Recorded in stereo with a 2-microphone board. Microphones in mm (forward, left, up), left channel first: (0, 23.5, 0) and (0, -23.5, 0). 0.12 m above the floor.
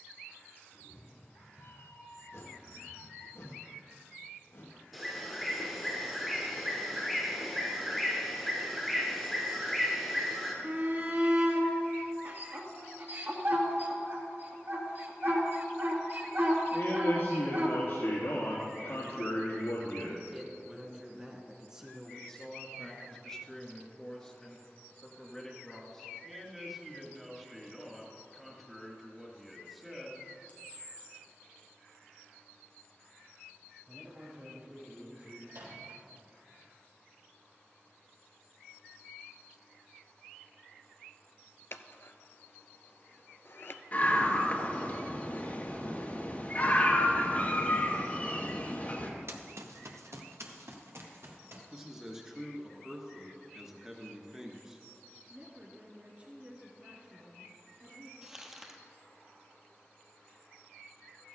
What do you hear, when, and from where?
0.7 s a cat meowing: 60° left (ahead or behind), 1.9 m; by 3.3 s 55° left (ahead or behind), 1.2 m
2.3 s a whoosh: 75° left (ahead or behind), 2.5 m
4.9 s a bird: centre (ahead or behind), 2.5 m
10.6 s a shout: 50° right (ahead or behind), 2.5 m
16.7 s a man speaking: 65° left (ahead or behind), 3 m
20.3 s a man speaking: 15° right (ahead or behind), 1.1 m
22.2 s a man speaking: 10° left (ahead or behind), 1.9 m
26.2 s a man speaking: centre (ahead or behind), 2 m
30.5 s a camera shutter: 35° left (ahead or behind), 2 m
33.9 s a man speaking: 40° right (ahead or behind), 4.5 m
35.5 s a microwave: 70° right (ahead or behind), 3.5 m
41.7 s scissors: 60° left (ahead or behind), 0.5 m
43.9 s a scream: 40° left (ahead or behind), 2 m
49.3 s running footsteps: 65° right (ahead or behind), 1.2 m; by 51.6 s 55° right (ahead or behind), 3 m
51.7 s a man speaking: 10° right (ahead or behind), 1.6 m
55.3 s a woman speaking: 30° right (ahead or behind), 1.3 m
58.2 s crumpling: 10° right (ahead or behind), 1.1 m